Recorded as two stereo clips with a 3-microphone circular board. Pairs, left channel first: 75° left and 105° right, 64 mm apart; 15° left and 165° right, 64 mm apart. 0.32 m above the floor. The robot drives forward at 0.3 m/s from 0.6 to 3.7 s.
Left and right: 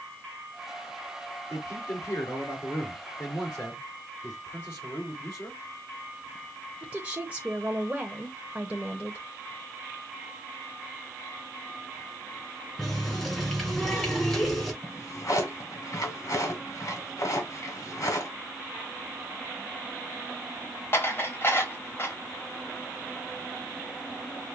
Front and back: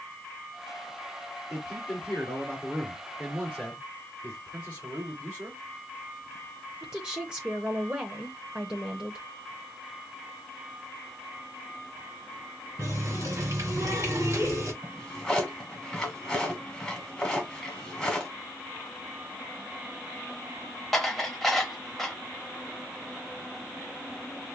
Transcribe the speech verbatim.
A chief peered all about the room. Then one said, "Is Princess Haru with you, sir?" "What did Shakespeare run away?" I demanded.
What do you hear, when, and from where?
1.5 s a man speaking: 115° left, 4 m; by 5.6 s 120° left, 4 m
6.8 s a woman speaking: 115° right, 0.8 m
12.8 s a running tap: 155° left, 2.0 m
14.8 s a drawer: 100° left, 1.7 m
20.9 s dishes clattering: 100° left, 1.0 m